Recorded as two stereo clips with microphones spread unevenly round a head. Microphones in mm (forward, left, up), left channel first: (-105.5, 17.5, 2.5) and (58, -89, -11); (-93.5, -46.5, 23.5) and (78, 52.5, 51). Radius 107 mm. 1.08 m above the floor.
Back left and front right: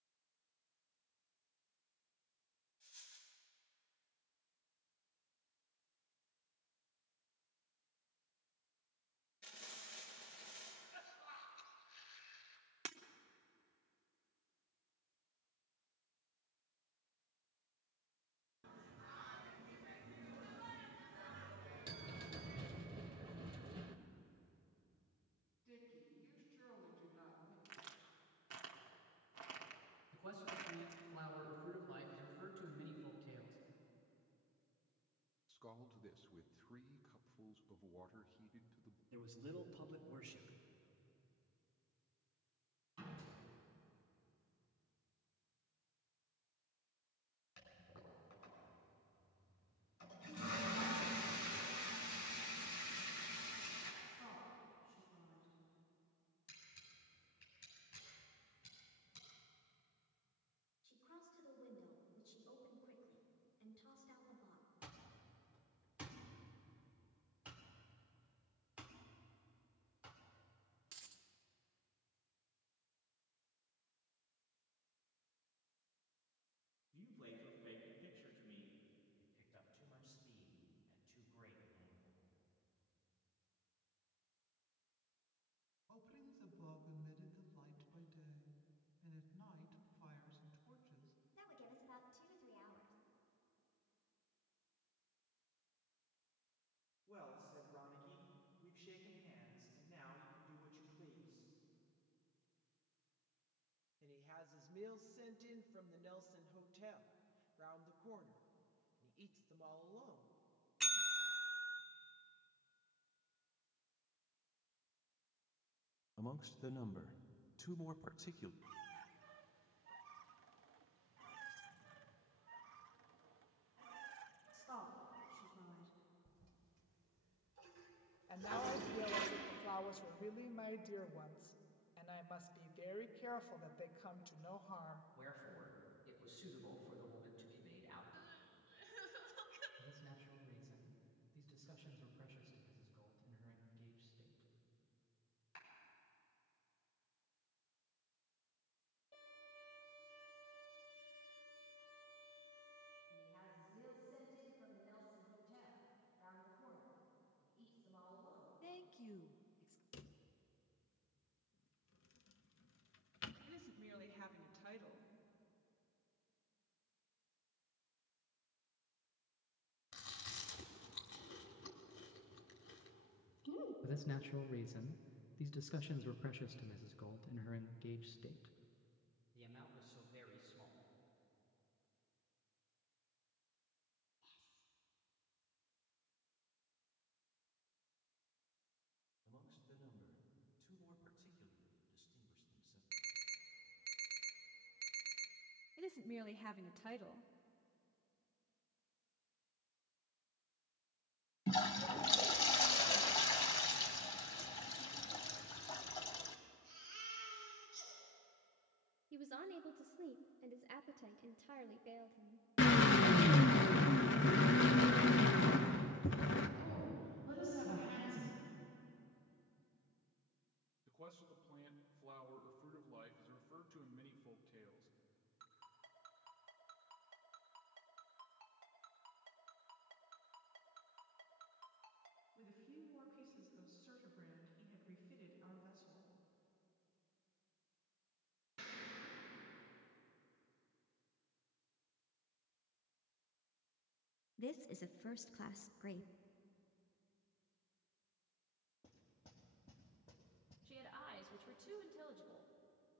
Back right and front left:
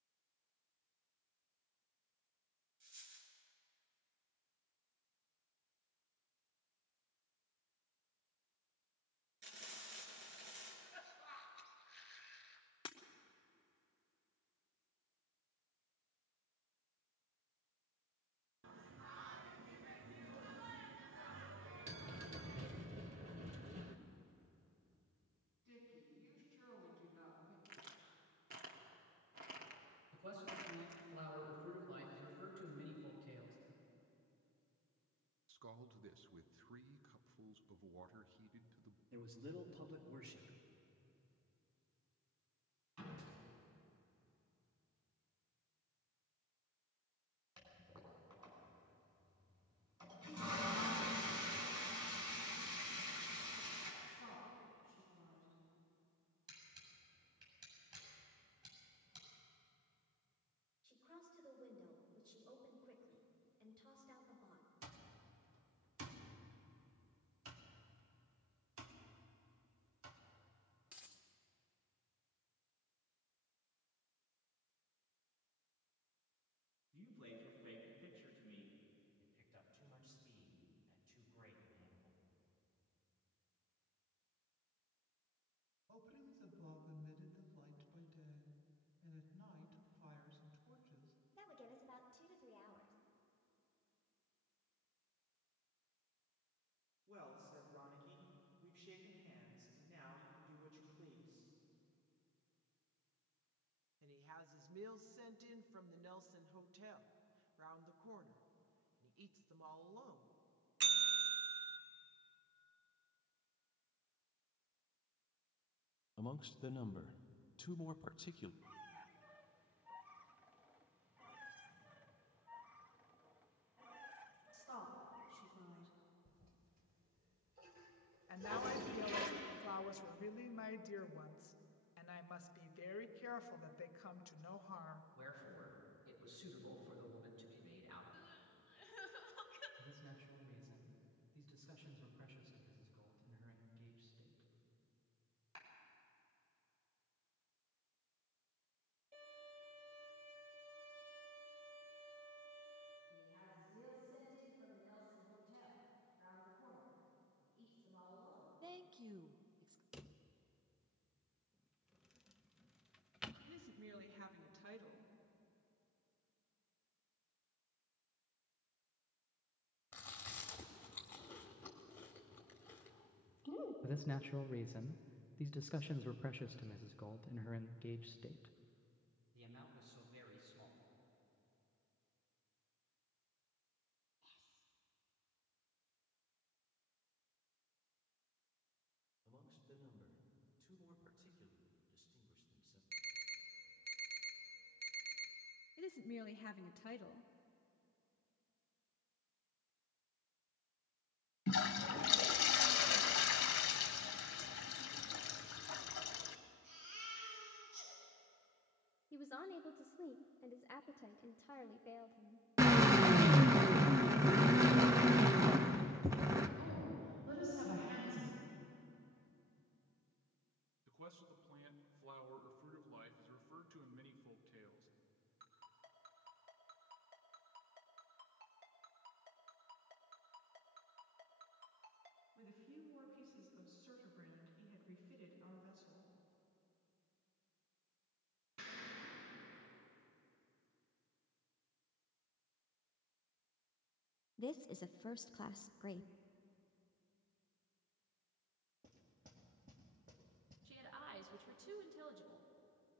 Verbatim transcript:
A flesh of a plant, flower, or fruit of life is referred to in many folk tales. Scald this with three cupfuls of water heated to the... There was little public worship. Stop, she paused. She crossed to the window, which she opened quickly, and tossed out the bottle. You played your favorite picture to me. It picked up too much speed at too great an angle. Openings above emitted the light by day, and at night, fires and torches. That would give us about two to three hours. Well, said Ronicky, we've shaken hands, and now you can do what you please. And he has his meals sent in from the Nelson Hotel, round the corner, and he eats them all alone. Amongst the number, two more particular. Stop, she cried. And now I feel as if the flowers were really my dear ones, and I must be very careful that they come to no harm. Wherefore, it was suitable for the woman to be made out. For this natural reason, these discussions were precious to Missus Gold in her engaged state. And he has his meals sent in from the Nelson Hotel, round the corner. He eats them all alone. Thank you. It isn't merely having a title. For this natural reason, these discussions were precious to Missus Gold in her engaged state. The amount was so very small. Amongst the number, two more particularly distinguished themselves. It isn't merely having a title. He was unable to sleep, and his appetite entirely failed him. Oh, let us have a handsome... The flesh of the plant, flower, or fruit of life is referred to in many folk tales. With a few more pieces of surturbrand, he had refitted our vessel. This is a first-class grape. She had eyes which were too intelligible.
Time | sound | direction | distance
2.8 | a dropped coin | 65° left | 3.5 m
9.4 | frying | 65° left | 5 m
10.8 | a cough | 120° left | 3 m
12.8 | breaking glass | 80° right | 0.8 m
18.6 | singing | 5° left | 0.8 m
21.9 | a bell | 25° left | 0.9 m
25.6 | a woman speaking | 65° left | 10 m
27.6 | a crack | 20° right | 1.4 m
30.1 | a man speaking | 10° right | 4.5 m
35.5 | a man speaking | 55° left | 0.8 m
39.1 | a man speaking | 15° right | 2 m
43.0 | a door slam | 35° left | 7.5 m
47.6 | a toilet flushing | 100° left | 5 m
54.0 | a woman speaking | 50° left | 8 m
56.5 | a camera shutter | 100° left | 7.5 m
60.8 | a woman speaking | 100° left | 5.5 m
64.8 | an alarm clock | 50° left | 2.0 m
70.9 | a dropped coin | 50° right | 1.4 m
76.9 | a man speaking | 30° left | 8 m
79.2 | a man speaking | 75° left | 6.5 m
85.9 | a woman speaking | 20° right | 3.5 m
91.4 | a woman speaking | 125° left | 1.7 m
97.1 | a man speaking | 65° left | 3 m
104.0 | a woman speaking | 25° left | 1.0 m
110.8 | a bell | 60° left | 1.1 m
116.2 | a man speaking | 150° right | 0.6 m
118.6 | a squeak | 50° right | 0.6 m
124.5 | a woman speaking | 70° left | 5 m
126.2 | a toilet flushing | 20° right | 3 m
128.3 | a woman speaking | 150° right | 1.1 m
135.2 | a man speaking | 30° left | 6.5 m
138.1 | crying | 65° right | 1.8 m
139.8 | a man speaking | 45° left | 4.5 m
145.6 | a clap | 95° left | 4 m
149.1 | a violin | 80° left | 7 m
153.1 | a woman speaking | 55° left | 8.5 m
158.6 | a woman speaking | 100° left | 0.8 m
159.9 | a drawer | 115° left | 0.5 m
163.4 | a woman speaking | straight ahead | 1.7 m
169.9 | chewing | 125° left | 1.5 m
173.8 | a man speaking | 135° left | 0.6 m
179.3 | a man speaking | 40° left | 3.5 m
184.2 | whispering | 90° left | 2 m
189.2 | a man speaking | 100° left | 4 m
192.9 | an alarm | 30° right | 1.1 m
195.8 | a woman speaking | 120° right | 0.5 m
201.5 | a toilet flushing | 155° right | 1.3 m
206.6 | a baby crying | 20° left | 7.5 m
209.1 | a woman speaking | 80° right | 0.6 m
212.6 | a drill | 105° left | 0.8 m
216.6 | a woman speaking | straight ahead | 7 m
220.9 | a man speaking | 35° left | 1.5 m
225.4 | a ringtone | 15° right | 2.5 m
232.3 | a woman speaking | 40° left | 7.5 m
238.6 | an explosion | 5° left | 8 m
244.4 | a woman speaking | 155° left | 0.5 m
248.8 | knocking | 80° left | 2.5 m
250.7 | a woman speaking | 50° left | 1.6 m